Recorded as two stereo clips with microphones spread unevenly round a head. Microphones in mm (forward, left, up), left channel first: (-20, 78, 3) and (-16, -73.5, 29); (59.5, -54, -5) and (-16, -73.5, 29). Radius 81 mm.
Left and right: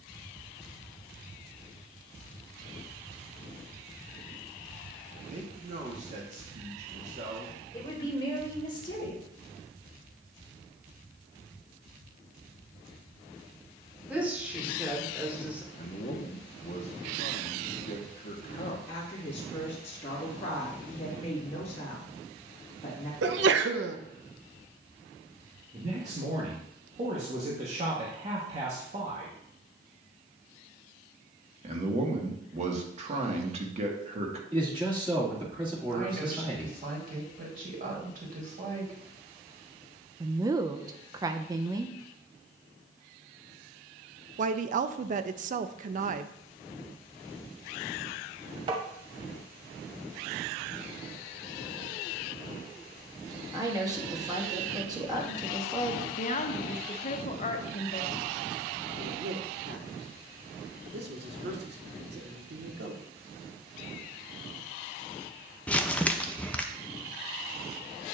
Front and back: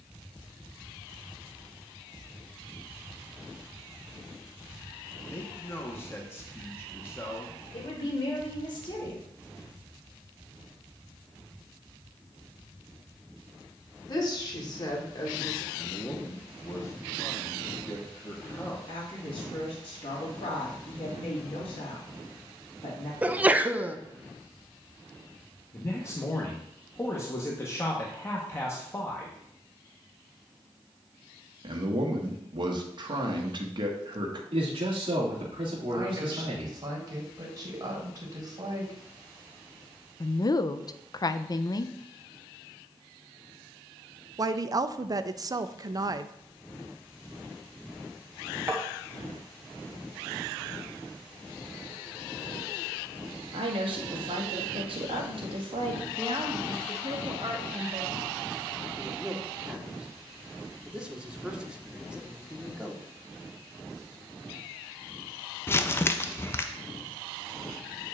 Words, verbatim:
Make notes that speech itself. It would be merely mysterious. This, she said, as this woman was trying to get her cup. After his first startled cry, he had made no sound. But now. The next morning, Horace was at the shop at half past five. And the woman was trying to get her. It is just so with the present order of society. She disliked it, but she oughtn't to dislike. Removed, cried Bingley. Why, the alphabet itself connived. I know she disliked it, but she oughtn't to dislike. Beyond these, the critical art convinced. It would have happened. But this was his first experience of meeting a goat.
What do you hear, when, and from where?
5.3 s a man speaking: 35° right, 1.2 m
7.7 s a woman speaking: 30° left, 2.5 m
14.1 s a woman speaking: 5° right, 1.9 m
15.7 s a man speaking: 55° left, 1.1 m
18.9 s a woman speaking: 35° left, 1.8 m
23.2 s a sneeze: 95° right, 0.8 m
25.7 s a man speaking: 35° right, 1.2 m
31.6 s a man speaking: 135° right, 1.6 m
34.5 s a man speaking: 150° right, 2.5 m
35.9 s a woman speaking: 125° right, 4 m
40.2 s a woman speaking: 15° right, 0.5 m
44.4 s a woman speaking: 110° right, 0.5 m
48.7 s tapping: 130° right, 1.6 m
53.5 s a woman speaking: 155° right, 1.8 m
56.2 s a woman speaking: 135° left, 0.9 m
59.0 s a man speaking: 75° right, 1.4 m
65.7 s crumpling: 20° left, 0.5 m